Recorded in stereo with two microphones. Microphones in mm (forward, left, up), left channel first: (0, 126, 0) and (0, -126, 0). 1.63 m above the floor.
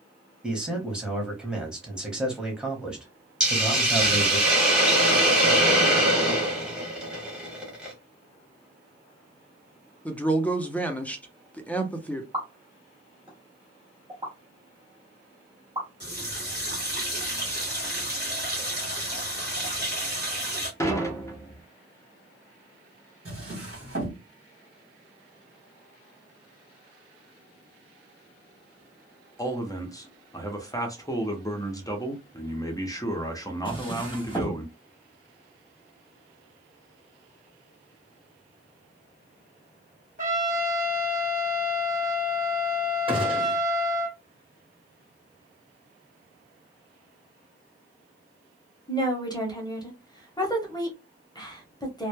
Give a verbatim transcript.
The ascent was, however, commenced and successfully accomplished, but not without labor. The Drilgos vanished. The amphitheater. All events, I have a fast hold of Bernard's double, and you may be sure I shall not allow him to go in. No, returned Henrietta. Rather than wait, but there.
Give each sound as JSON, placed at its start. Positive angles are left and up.
{"t": 0.4, "sound": "a man speaking", "side_deg": -5, "distance_m": 0.9}
{"t": 3.4, "sound": "a hiss", "side_deg": 0, "distance_m": 1.2}
{"t": 10.1, "sound": "a woman speaking", "side_deg": 5, "distance_m": 0.5}
{"t": 12.3, "sound": "a pop", "side_deg": -20, "distance_m": 1.2}
{"t": 16.0, "sound": "a running tap", "side_deg": -40, "distance_m": 1.0}
{"t": 20.8, "sound": "dishes clattering", "side_deg": 10, "distance_m": 0.7}
{"t": 23.2, "sound": "a drawer", "side_deg": -55, "distance_m": 1.3}
{"t": 29.4, "sound": "a man speaking", "side_deg": 15, "distance_m": 0.6}
{"t": 33.6, "sound": "a drawer", "side_deg": 20, "distance_m": 1.0}
{"t": 40.2, "sound": "a trumpet", "side_deg": -30, "distance_m": 1.6}
{"t": 43.1, "sound": "a gunshot", "side_deg": -20, "distance_m": 0.9}
{"t": 48.9, "sound": "a woman speaking", "side_deg": 15, "distance_m": 0.8}